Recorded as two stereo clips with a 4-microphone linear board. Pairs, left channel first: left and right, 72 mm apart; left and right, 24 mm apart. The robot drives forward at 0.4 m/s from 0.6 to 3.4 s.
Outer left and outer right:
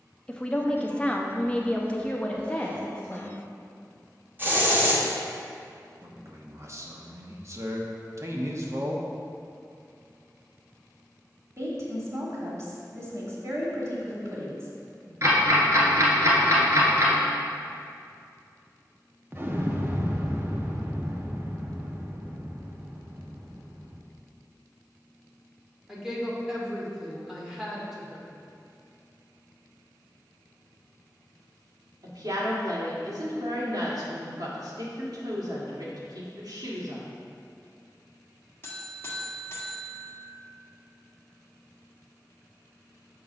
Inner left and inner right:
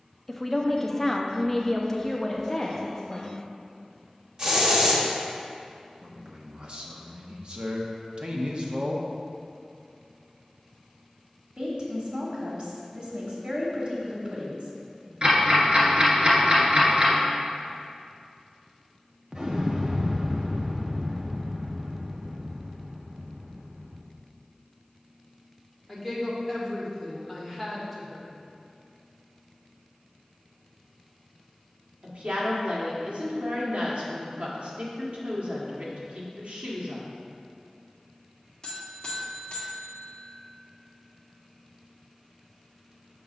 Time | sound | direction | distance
0.3 | a woman speaking | 10° left (ahead or behind) | 0.8 m
4.4 | a hiss | 30° right (ahead or behind) | 1.3 m
6.0 | a man speaking | 45° right (ahead or behind) | 1.0 m
11.6 | a woman speaking | 45° right (ahead or behind) | 1.5 m
15.2 | ticking | 45° right (ahead or behind) | 1.6 m
19.3 | an explosion | 30° right (ahead or behind) | 0.7 m
25.9 | a woman speaking | 5° right (ahead or behind) | 2.0 m
32.0 | a woman speaking | 70° right (ahead or behind) | 1.7 m
38.6 | a buzzer | 35° left (ahead or behind) | 1.8 m